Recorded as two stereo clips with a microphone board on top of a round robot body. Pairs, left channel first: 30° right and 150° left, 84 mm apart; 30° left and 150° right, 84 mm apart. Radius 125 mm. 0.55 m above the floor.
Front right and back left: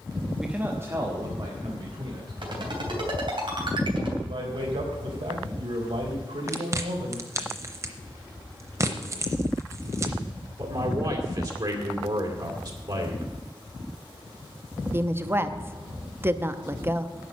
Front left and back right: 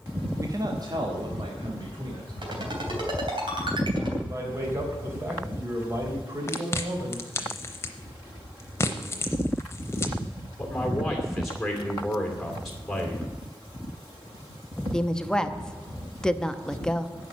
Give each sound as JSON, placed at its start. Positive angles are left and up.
{"t": 0.4, "sound": "a man speaking", "azimuth_deg": -125, "distance_m": 1.2}
{"t": 2.4, "sound": "a ringtone", "azimuth_deg": 180, "distance_m": 3.5}
{"t": 4.2, "sound": "a man speaking", "azimuth_deg": 150, "distance_m": 3.5}
{"t": 6.5, "sound": "chewing", "azimuth_deg": 90, "distance_m": 0.7}
{"t": 10.6, "sound": "a man speaking", "azimuth_deg": 115, "distance_m": 2.5}
{"t": 14.9, "sound": "a woman speaking", "azimuth_deg": 105, "distance_m": 1.0}